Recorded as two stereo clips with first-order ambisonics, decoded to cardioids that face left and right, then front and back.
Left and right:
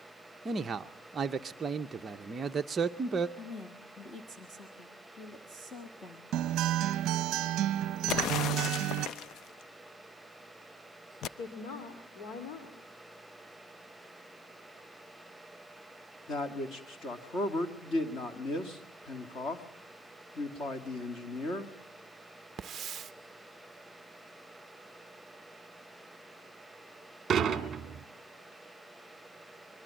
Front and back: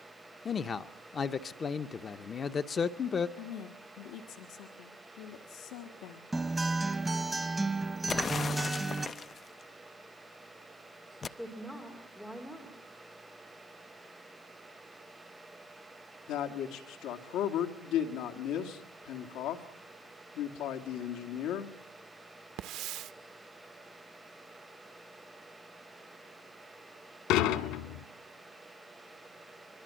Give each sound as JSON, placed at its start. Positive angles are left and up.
{"t": 0.5, "sound": "a man speaking", "azimuth_deg": -45, "distance_m": 0.6}
{"t": 3.4, "sound": "a woman speaking", "azimuth_deg": 15, "distance_m": 1.5}
{"t": 6.3, "sound": "a guitar", "azimuth_deg": -100, "distance_m": 0.8}
{"t": 8.1, "sound": "an explosion", "azimuth_deg": 60, "distance_m": 0.5}
{"t": 11.4, "sound": "a woman speaking", "azimuth_deg": 85, "distance_m": 3.0}
{"t": 16.3, "sound": "a man speaking", "azimuth_deg": 30, "distance_m": 2.0}
{"t": 22.6, "sound": "a hiss", "azimuth_deg": -150, "distance_m": 0.6}
{"t": 27.3, "sound": "dishes clattering", "azimuth_deg": -25, "distance_m": 1.3}